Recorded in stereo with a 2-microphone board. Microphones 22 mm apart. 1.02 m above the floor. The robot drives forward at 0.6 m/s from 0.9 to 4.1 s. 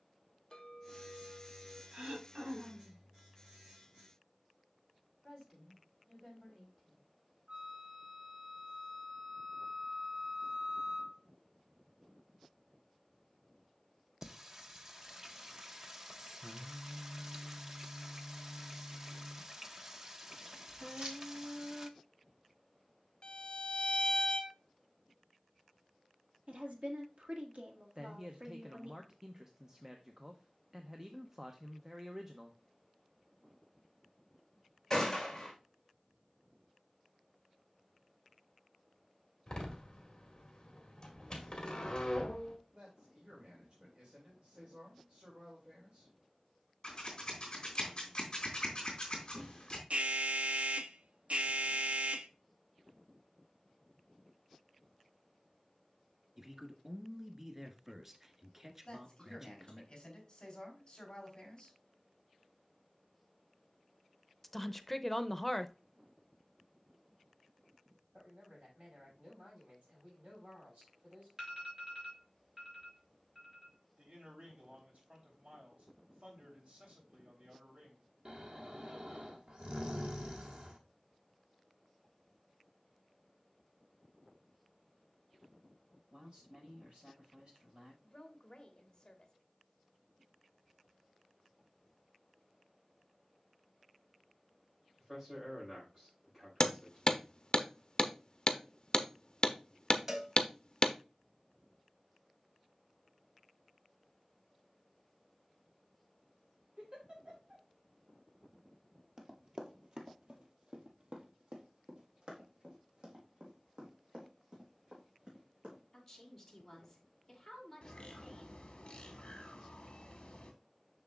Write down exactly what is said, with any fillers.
Dresden, November eighteenth. It has been a pretty game of golf. Then he had taken a marked interest in Smerdyakov and had even thought him very original. That's your management, isn't it, Cesar? Servile affairs? If he could only be there first and catch Bob Cratchit coming... That's your management, isn't it, Cesar? Servile affairs? Staunch cricket on the hearth. But remember that men erect no monuments and weave no laurels for those... The inner ring along its front of miles thundered incessantly on the outer ring. Whilst many are sacrificed for lack... Grown grey in the service. Professor Aronnax, the captain said to me. How changed he was, and how much the same.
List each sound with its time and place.
0.5 s a clink: 50° left (ahead or behind), 1.4 m; by 1.8 s 70° left (ahead or behind), 1.1 m
1.9 s throat clearing: 70° right (ahead or behind), 2 m; by 3.0 s 90° right, 1.9 m
5.2 s a woman speaking: 15° right (ahead or behind), 5.5 m
7.5 s a flute: 70° right (ahead or behind), 1.8 m
14.2 s singing: 25° right (ahead or behind), 0.6 m
20.9 s keys jangling: 65° right (ahead or behind), 1.5 m
23.2 s a violin: 55° left (ahead or behind), 1.0 m
26.5 s a woman speaking: 80° right, 1.7 m
27.9 s a man speaking: 20° right (ahead or behind), 0.6 m
34.9 s a gunshot: 15° left (ahead or behind), 4 m
39.5 s a door slam: 35° left (ahead or behind), 1.9 m
42.7 s a man speaking: 45° right (ahead or behind), 2.5 m
46.8 s scissors: 40° left (ahead or behind), 3 m
49.9 s an alarm: 75° right (ahead or behind), 0.5 m
56.4 s a man speaking: 20° right (ahead or behind), 1.5 m
58.8 s a man speaking: 35° left (ahead or behind), 3.5 m
64.4 s a woman speaking: 5° left (ahead or behind), 0.5 m
68.1 s a man speaking: 70° right (ahead or behind), 5.5 m
71.4 s an alarm: 30° right (ahead or behind), 3.5 m
74.0 s a man speaking: 75° right (ahead or behind), 3 m
78.2 s snoring: 45° right (ahead or behind), 1.1 m
86.1 s a man speaking: 40° right (ahead or behind), 5 m
88.0 s a woman speaking: 35° left (ahead or behind), 1.4 m
95.0 s a man speaking: 15° right (ahead or behind), 4.5 m
96.6 s hammering: 40° left (ahead or behind), 0.5 m
100.1 s a cowbell: 30° right (ahead or behind), 1.2 m
106.8 s a giggle: 45° right (ahead or behind), 3 m
109.2 s running footsteps: 35° right (ahead or behind), 1.2 m; by 115.8 s 45° right (ahead or behind), 4 m
115.9 s a woman speaking: 10° left (ahead or behind), 2.5 m
117.8 s a bird: 55° left (ahead or behind), 1.3 m